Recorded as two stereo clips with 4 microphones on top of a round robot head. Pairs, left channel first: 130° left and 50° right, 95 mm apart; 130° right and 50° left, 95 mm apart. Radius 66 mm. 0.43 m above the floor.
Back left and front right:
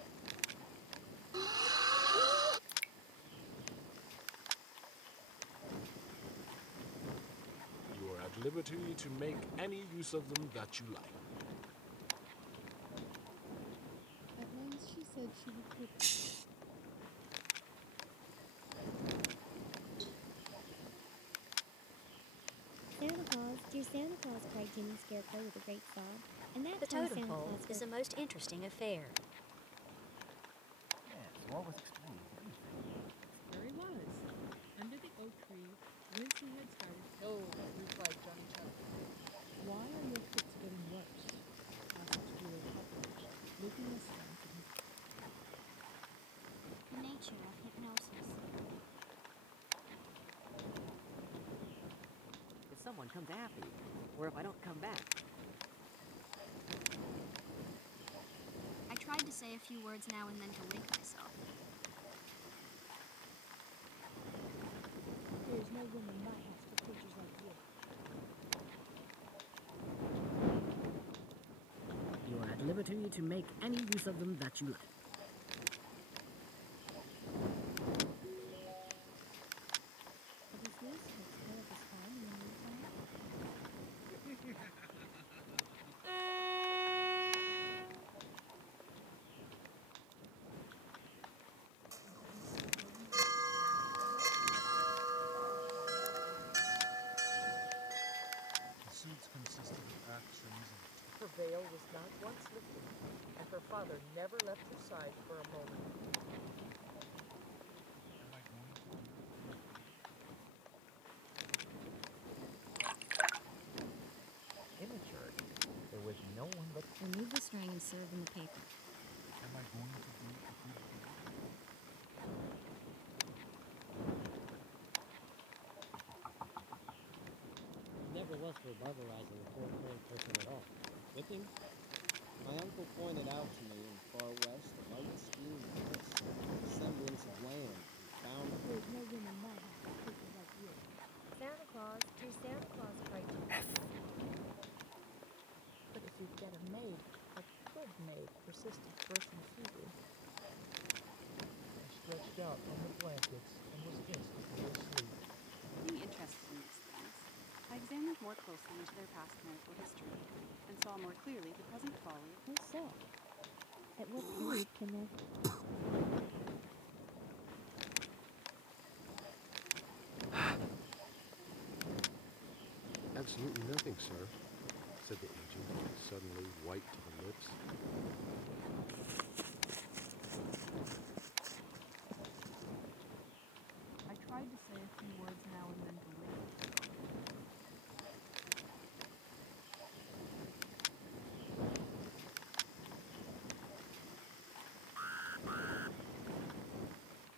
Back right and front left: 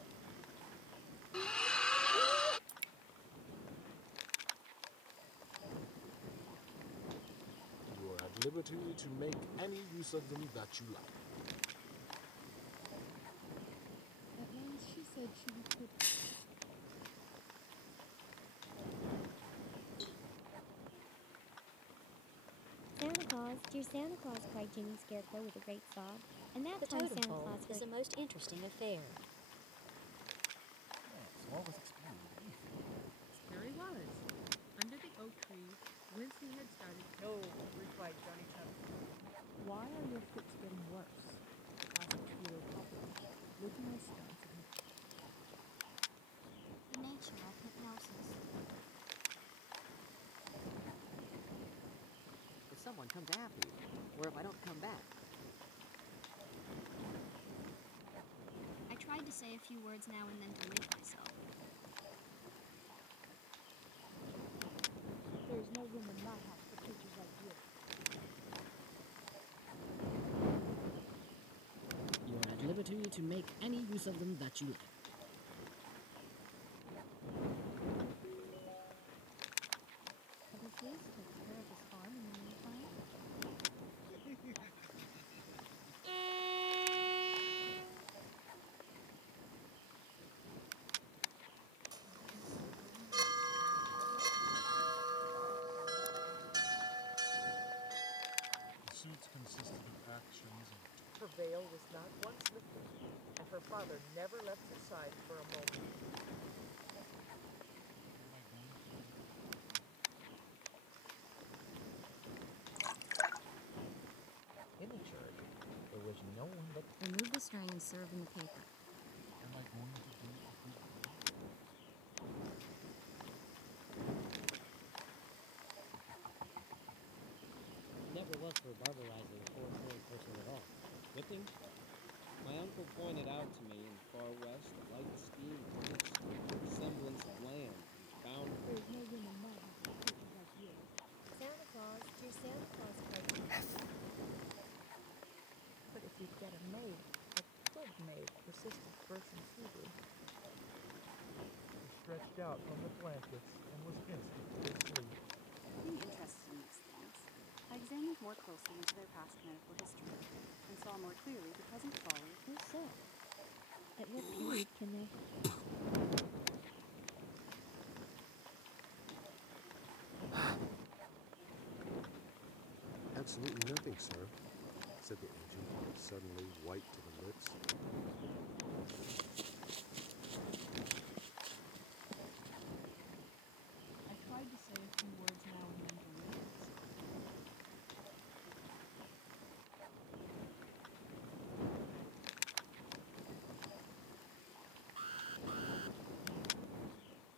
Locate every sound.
1.3 s a splash: 55° right
2.7 s dripping: 25° left
7.9 s a man speaking: 145° right
14.4 s a woman speaking: 95° right
16.0 s breaking glass: 60° right
20.0 s a cowbell: 100° right
22.9 s a woman speaking: 45° right
26.8 s a woman speaking: 45° left
31.1 s a man speaking: 30° left
33.5 s a woman speaking: 50° right
37.2 s a woman speaking: 15° right
39.6 s a woman speaking: 65° right
44.8 s a crack: 155° right
46.9 s a woman speaking: 80° right
52.7 s a man speaking: 105° right
58.9 s a woman speaking: 140° right
65.5 s a woman speaking: 55° right
72.3 s a man speaking: 25° left
78.2 s a ringtone: 120° right
80.5 s a woman speaking: 50° right
84.1 s laughter: 145° right
86.0 s a violin: 20° left
91.9 s a chime: 5° left
98.8 s a man speaking: 95° right
101.2 s a woman speaking: straight ahead
108.2 s a man speaking: 45° left
112.8 s dripping: 110° right
114.8 s a man speaking: 120° right
117.0 s a woman speaking: 75° right
119.4 s a man speaking: 10° left
125.9 s knocking: 40° left
128.0 s a man speaking: 90° right
132.4 s a man speaking: 100° right
138.7 s a woman speaking: 125° right
141.3 s a woman speaking: 150° right
143.5 s whispering: 170° right
145.9 s a woman speaking: 5° right
151.8 s a man speaking: 70° right
155.8 s a woman speaking: 120° right
162.5 s a woman speaking: 115° right
164.2 s throat clearing: 105° right
170.3 s a gasp: 30° left
173.2 s a man speaking: 165° right
178.9 s running footsteps: 25° left; by 182.7 s 10° left
184.1 s a woman speaking: 120° right
195.0 s an alarm: 20° left